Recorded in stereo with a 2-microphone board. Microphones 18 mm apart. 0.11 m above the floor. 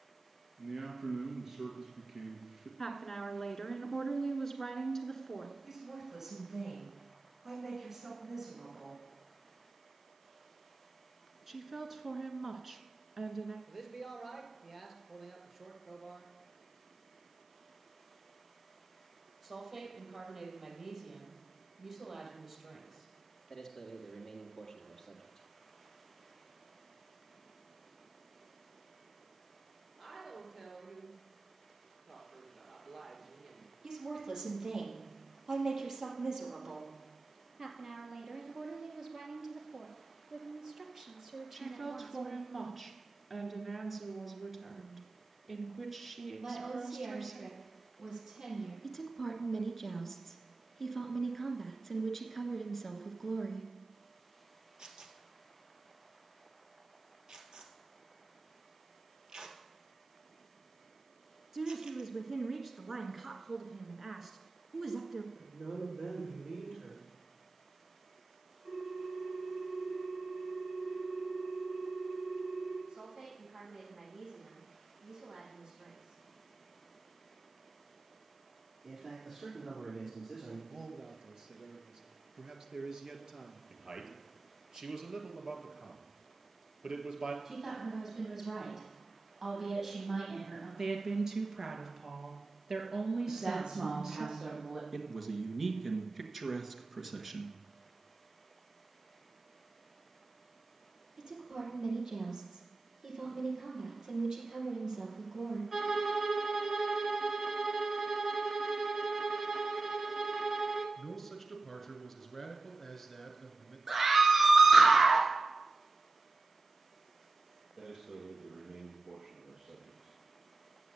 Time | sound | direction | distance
0.6 | a man speaking | 35° right (ahead or behind) | 2 m
2.8 | a woman speaking | 20° left (ahead or behind) | 1.1 m
5.6 | a woman speaking | 20° right (ahead or behind) | 6 m
11.5 | a woman speaking | 20° right (ahead or behind) | 1.1 m
13.7 | a man speaking | 20° right (ahead or behind) | 2 m
19.4 | a woman speaking | 20° right (ahead or behind) | 3.5 m
23.5 | a man speaking | 5° left (ahead or behind) | 1.6 m
30.0 | a woman speaking | 25° right (ahead or behind) | 2.5 m
33.8 | a woman speaking | 45° right (ahead or behind) | 3.5 m
37.6 | a woman speaking | 35° right (ahead or behind) | 2 m
41.5 | a woman speaking | 15° right (ahead or behind) | 1.8 m
46.4 | a woman speaking | 70° right (ahead or behind) | 3.5 m
48.8 | a woman speaking | 10° left (ahead or behind) | 1.2 m
54.8 | tearing paper | 60° right (ahead or behind) | 1.5 m
61.5 | a woman speaking | 20° right (ahead or behind) | 1.2 m
65.3 | a woman speaking | 75° right (ahead or behind) | 6.5 m
68.7 | a ringtone | 60° right (ahead or behind) | 5.5 m
72.9 | a woman speaking | 70° right (ahead or behind) | 6 m
78.8 | a man speaking | 35° right (ahead or behind) | 3.5 m
80.7 | a man speaking | 50° right (ahead or behind) | 1.7 m
83.7 | a man speaking | 55° right (ahead or behind) | 2 m
87.5 | a woman speaking | 20° right (ahead or behind) | 4.5 m
90.8 | a woman speaking | 40° right (ahead or behind) | 2 m
93.3 | a woman speaking | 75° right (ahead or behind) | 4.5 m
94.9 | a man speaking | 15° right (ahead or behind) | 1.3 m
101.2 | a woman speaking | 65° right (ahead or behind) | 3.5 m
105.7 | a violin | 20° right (ahead or behind) | 1.3 m
111.0 | a man speaking | 10° left (ahead or behind) | 1.8 m
113.9 | a scream | 20° right (ahead or behind) | 1.8 m
117.8 | a man speaking | 55° right (ahead or behind) | 3 m